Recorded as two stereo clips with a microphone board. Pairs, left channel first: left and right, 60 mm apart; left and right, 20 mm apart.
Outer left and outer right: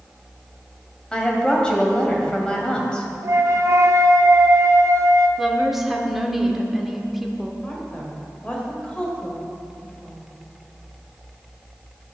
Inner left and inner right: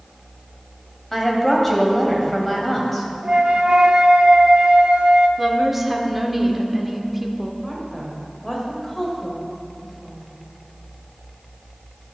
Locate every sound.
1.1 s a woman speaking: 15° left (ahead or behind), 2.5 m
3.2 s a flute: 60° right (ahead or behind), 0.9 m
5.4 s a woman speaking: 5° right (ahead or behind), 1.2 m
7.6 s a woman speaking: 20° left (ahead or behind), 2 m